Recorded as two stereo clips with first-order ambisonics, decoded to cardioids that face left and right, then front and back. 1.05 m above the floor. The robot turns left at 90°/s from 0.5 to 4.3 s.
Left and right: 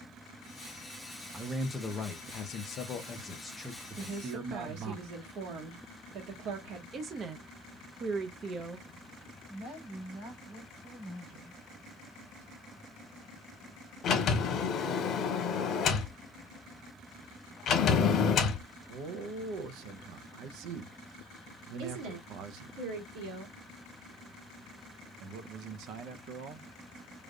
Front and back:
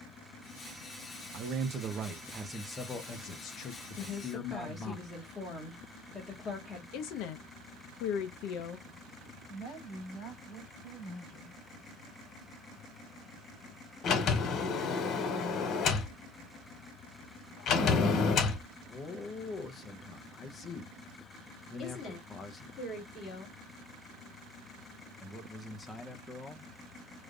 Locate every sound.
1.3 s a man speaking: 160° right, 0.7 m; by 5.0 s 65° right, 0.7 m
4.0 s a woman speaking: 40° right, 1.5 m; by 6.8 s 75° right, 1.5 m
6.9 s a woman speaking: 25° right, 0.6 m
9.5 s a woman speaking: 55° right, 3.5 m
14.0 s a sliding door: 40° left, 1.0 m
18.9 s a man speaking: 65° right, 0.7 m
21.8 s a woman speaking: 65° right, 2 m
25.2 s a man speaking: 85° right, 0.9 m